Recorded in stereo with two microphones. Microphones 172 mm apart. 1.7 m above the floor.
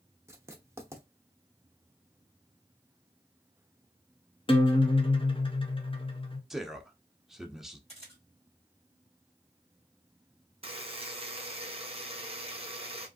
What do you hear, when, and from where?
0.3 s writing: 15° right (ahead or behind), 0.7 m
4.5 s a guitar: 30° left (ahead or behind), 0.7 m
6.5 s a man speaking: centre (ahead or behind), 0.6 m
7.9 s a camera shutter: 35° left (ahead or behind), 1.9 m
10.6 s a buzzer: 35° right (ahead or behind), 0.7 m